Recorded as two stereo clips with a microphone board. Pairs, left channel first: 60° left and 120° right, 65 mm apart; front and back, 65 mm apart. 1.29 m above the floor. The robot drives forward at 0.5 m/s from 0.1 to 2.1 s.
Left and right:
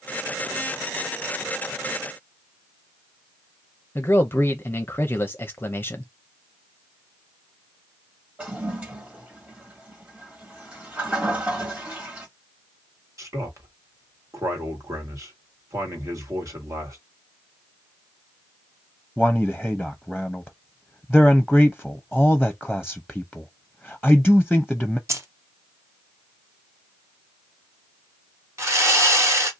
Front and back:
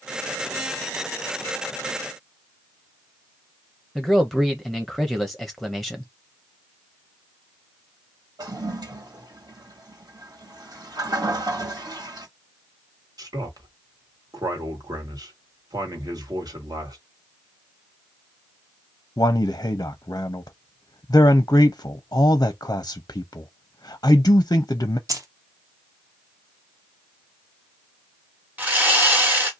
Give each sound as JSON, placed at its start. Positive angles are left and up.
{"t": 4.0, "sound": "a man speaking", "azimuth_deg": 85, "distance_m": 0.6}
{"t": 8.4, "sound": "a toilet flushing", "azimuth_deg": 170, "distance_m": 1.5}
{"t": 13.2, "sound": "a man speaking", "azimuth_deg": -160, "distance_m": 1.5}
{"t": 19.2, "sound": "a man speaking", "azimuth_deg": -30, "distance_m": 0.5}
{"t": 25.1, "sound": "keys jangling", "azimuth_deg": -160, "distance_m": 0.8}
{"t": 28.6, "sound": "sawing", "azimuth_deg": -125, "distance_m": 1.1}